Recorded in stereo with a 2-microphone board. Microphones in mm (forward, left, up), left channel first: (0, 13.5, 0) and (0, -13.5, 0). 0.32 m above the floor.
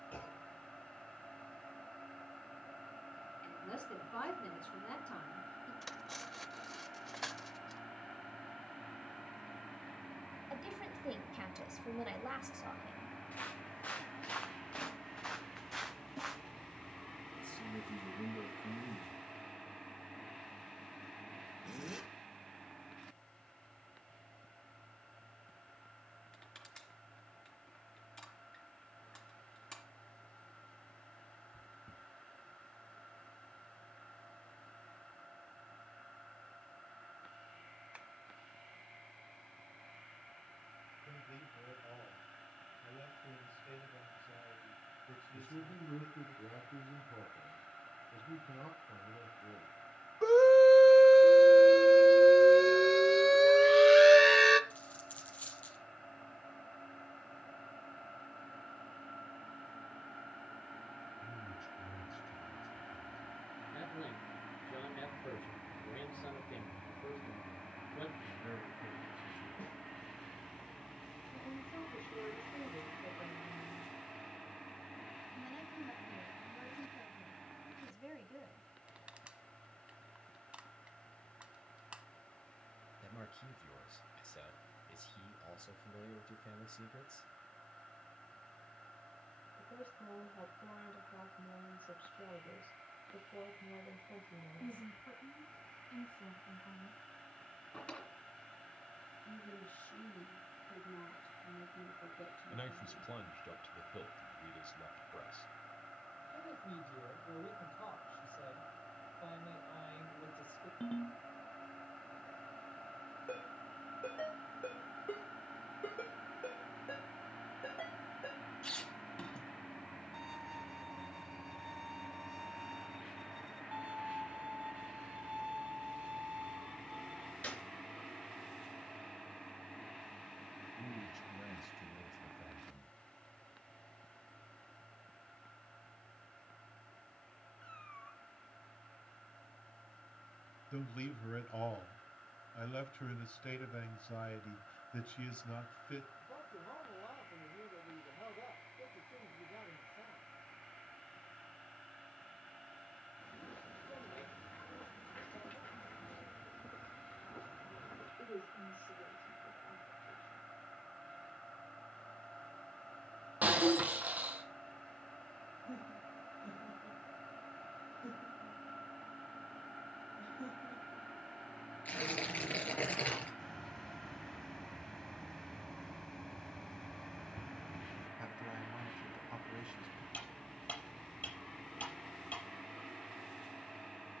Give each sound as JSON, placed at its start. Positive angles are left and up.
{"t": 0.1, "sound": "a clunk", "side_deg": 80, "distance_m": 8.5}
{"t": 3.4, "sound": "a woman speaking", "side_deg": 50, "distance_m": 3.5}
{"t": 5.8, "sound": "cutlery clinking", "side_deg": 5, "distance_m": 0.6}
{"t": 10.5, "sound": "a woman speaking", "side_deg": -25, "distance_m": 1.6}
{"t": 13.3, "sound": "footsteps", "side_deg": 85, "distance_m": 2.5}
{"t": 17.4, "sound": "a man speaking", "side_deg": 60, "distance_m": 4.5}
{"t": 21.6, "sound": "a zipper", "side_deg": -15, "distance_m": 3.5}
{"t": 26.3, "sound": "crushing", "side_deg": 30, "distance_m": 3.5}
{"t": 31.5, "sound": "chewing", "side_deg": 60, "distance_m": 3.0}
{"t": 37.9, "sound": "tapping", "side_deg": -60, "distance_m": 0.7}
{"t": 41.0, "sound": "a man speaking", "side_deg": 60, "distance_m": 6.5}
{"t": 45.3, "sound": "a man speaking", "side_deg": 80, "distance_m": 5.0}
{"t": 50.2, "sound": "a scream", "side_deg": 0, "distance_m": 0.9}
{"t": 54.7, "sound": "a dropped coin", "side_deg": 65, "distance_m": 3.0}
{"t": 61.2, "sound": "a man speaking", "side_deg": -10, "distance_m": 4.0}
{"t": 63.7, "sound": "a man speaking", "side_deg": 75, "distance_m": 5.0}
{"t": 68.2, "sound": "a man speaking", "side_deg": -50, "distance_m": 1.8}
{"t": 69.6, "sound": "a snare drum", "side_deg": 80, "distance_m": 9.0}
{"t": 71.3, "sound": "a woman speaking", "side_deg": 75, "distance_m": 4.5}
{"t": 75.3, "sound": "a woman speaking", "side_deg": 10, "distance_m": 2.0}
{"t": 78.9, "sound": "crushing", "side_deg": -45, "distance_m": 0.7}
{"t": 83.0, "sound": "a man speaking", "side_deg": 40, "distance_m": 1.5}
{"t": 89.6, "sound": "a woman speaking", "side_deg": 80, "distance_m": 8.0}
{"t": 94.6, "sound": "a woman speaking", "side_deg": 55, "distance_m": 3.0}
{"t": 97.7, "sound": "a drawer", "side_deg": 40, "distance_m": 2.5}
{"t": 99.2, "sound": "a woman speaking", "side_deg": 85, "distance_m": 7.5}
{"t": 102.5, "sound": "a man speaking", "side_deg": 45, "distance_m": 1.1}
{"t": 106.3, "sound": "a woman speaking", "side_deg": 65, "distance_m": 7.0}
{"t": 110.8, "sound": "a ringtone", "side_deg": 30, "distance_m": 0.9}
{"t": 113.3, "sound": "a ringtone", "side_deg": 70, "distance_m": 9.5}
{"t": 118.6, "sound": "a squeak", "side_deg": 35, "distance_m": 1.1}
{"t": 120.1, "sound": "a violin", "side_deg": -15, "distance_m": 0.9}
{"t": 123.7, "sound": "a violin", "side_deg": -55, "distance_m": 1.6}
{"t": 127.4, "sound": "a clap", "side_deg": 65, "distance_m": 4.5}
{"t": 130.8, "sound": "a man speaking", "side_deg": 0, "distance_m": 1.3}
{"t": 137.6, "sound": "a cat meowing", "side_deg": 55, "distance_m": 1.8}
{"t": 140.7, "sound": "a man speaking", "side_deg": 50, "distance_m": 1.3}
{"t": 146.2, "sound": "a man speaking", "side_deg": 75, "distance_m": 9.0}
{"t": 153.2, "sound": "footsteps", "side_deg": 70, "distance_m": 5.0}
{"t": 158.2, "sound": "a woman speaking", "side_deg": 70, "distance_m": 9.5}
{"t": 163.4, "sound": "breaking glass", "side_deg": -85, "distance_m": 1.7}
{"t": 165.7, "sound": "laughter", "side_deg": 80, "distance_m": 7.5}
{"t": 171.8, "sound": "tearing paper", "side_deg": 80, "distance_m": 3.5}
{"t": 173.4, "sound": "a hiss", "side_deg": 25, "distance_m": 1.6}
{"t": 178.2, "sound": "a man speaking", "side_deg": -40, "distance_m": 2.0}
{"t": 180.1, "sound": "cutlery clinking", "side_deg": 55, "distance_m": 5.0}